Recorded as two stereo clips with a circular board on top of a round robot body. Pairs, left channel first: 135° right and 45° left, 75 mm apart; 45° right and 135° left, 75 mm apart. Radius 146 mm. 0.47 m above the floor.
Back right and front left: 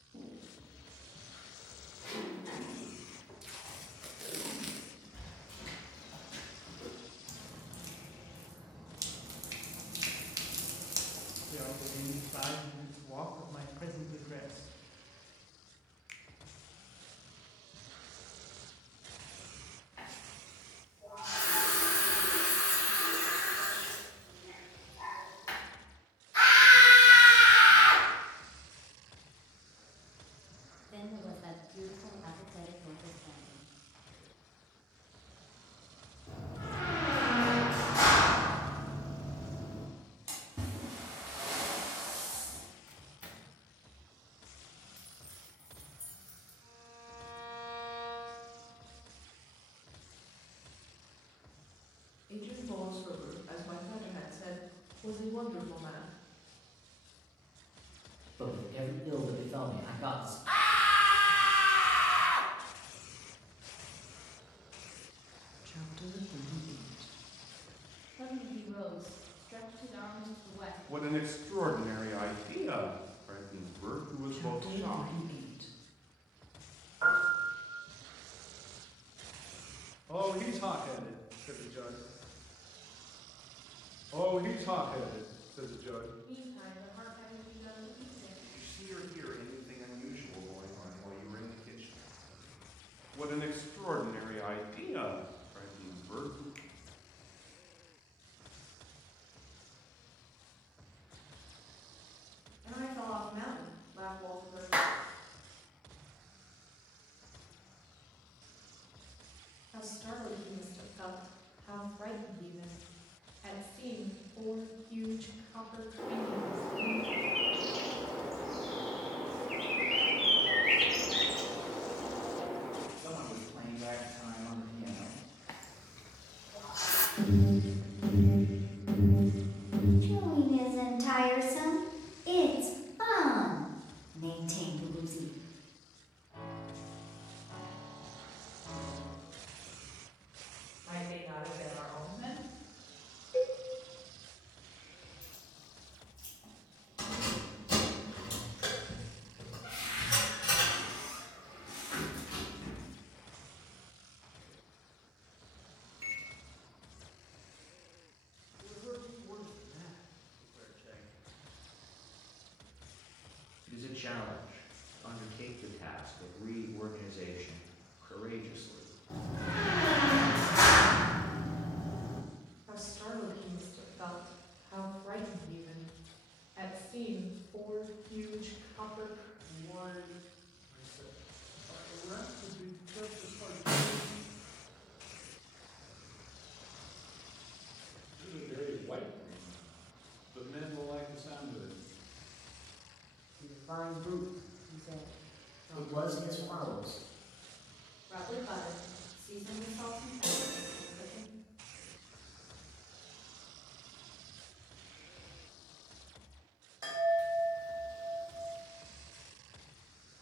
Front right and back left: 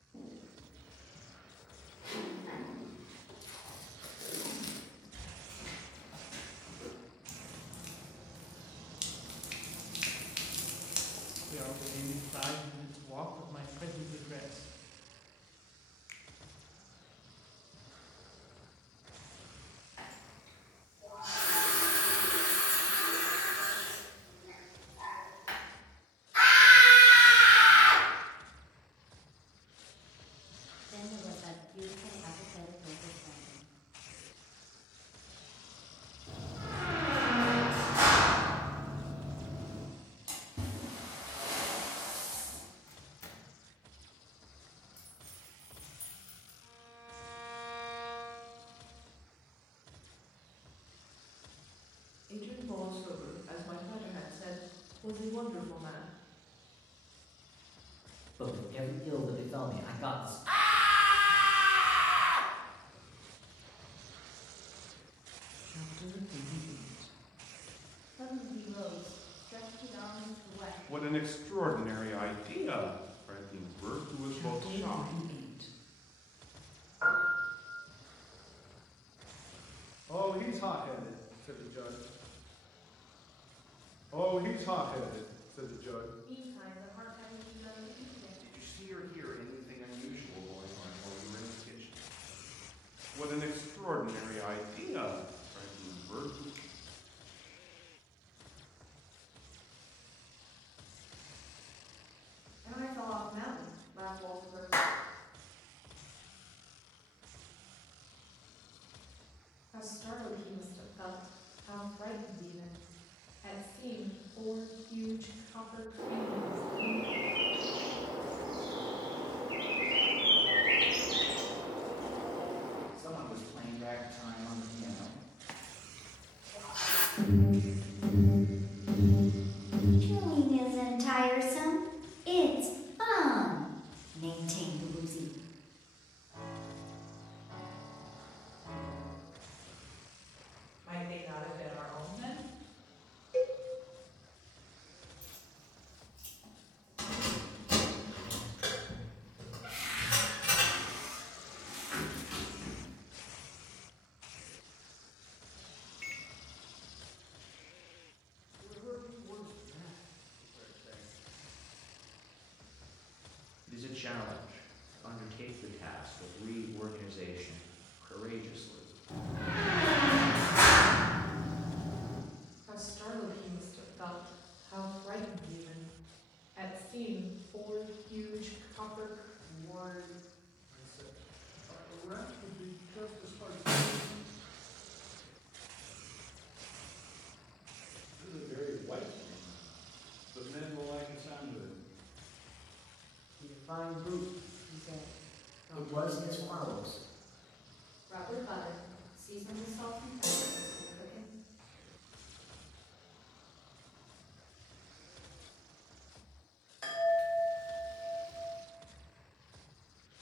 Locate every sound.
0.1 s footsteps: 40° left, 1.3 m; by 3.3 s 95° right, 2 m
3.4 s tape being pulled: 40° right, 0.6 m
5.1 s footsteps: 120° right, 0.9 m; by 7.0 s 130° right, 1.8 m
7.3 s dripping: 60° left, 0.8 m
11.5 s a woman speaking: 135° right, 0.8 m
16.1 s a finger snap: 50° right, 0.5 m
20.0 s a running tap: 95° right, 1.9 m
26.3 s a scream: 105° right, 1.8 m
30.9 s a woman speaking: 45° left, 0.9 m
36.3 s a door slam: 170° right, 1.0 m
40.3 s a splash: 95° left, 0.8 m
42.9 s a microwave: 20° right, 0.7 m
45.0 s keys jangling: 100° right, 1.4 m
46.6 s a violin: 55° left, 1.5 m
52.3 s a woman speaking: 100° right, 1.2 m
58.4 s a man speaking: 20° left, 1.1 m
60.5 s a scream: straight behind, 0.8 m
65.6 s a woman speaking: 140° left, 0.7 m
68.2 s a woman speaking: 45° right, 1.0 m
70.9 s a man speaking: 25° left, 0.7 m
74.3 s a woman speaking: 90° right, 0.9 m
77.0 s a piano: 75° left, 0.9 m
80.1 s a man speaking: 50° right, 0.7 m
84.1 s a man speaking: straight ahead, 0.8 m
86.2 s a woman speaking: 135° right, 1.7 m
88.4 s a man speaking: 95° left, 1.0 m
93.2 s a man speaking: straight behind, 0.7 m
96.5 s a finger snap: 155° left, 0.5 m
102.6 s a woman speaking: 85° left, 2.0 m
104.7 s a clap: 15° right, 0.5 m
109.7 s a woman speaking: 50° right, 1.4 m
116.0 s a bird: 135° left, 0.8 m
123.0 s a man speaking: 30° left, 1.7 m
125.5 s a running tap: 115° right, 0.5 m
127.2 s an alarm: 105° right, 1.9 m
130.0 s a woman speaking: 125° right, 1.2 m
136.3 s a piano: 175° right, 0.8 m
140.8 s a woman speaking: 75° left, 1.9 m
143.3 s a cowbell: 150° right, 1.4 m
145.2 s keys jangling: 115° right, 1.7 m
149.6 s a cupboard door: 140° right, 1.0 m
156.0 s a microwave: 55° left, 0.6 m
158.6 s a man speaking: 20° right, 0.8 m
163.7 s a man speaking: 150° right, 0.8 m
169.1 s a door slam: 100° right, 0.8 m
172.7 s a woman speaking: 65° left, 1.9 m
179.4 s a man speaking: 95° right, 1.4 m
183.7 s a snare drum: 35° left, 1.6 m
188.2 s a man speaking: 115° left, 1.1 m
193.4 s a woman speaking: 45° left, 1.4 m
195.8 s a man speaking: 110° right, 1.4 m
198.1 s a woman speaking: 80° right, 1.6 m
200.2 s a chime: 25° right, 0.6 m
206.8 s a chime: 30° left, 1.3 m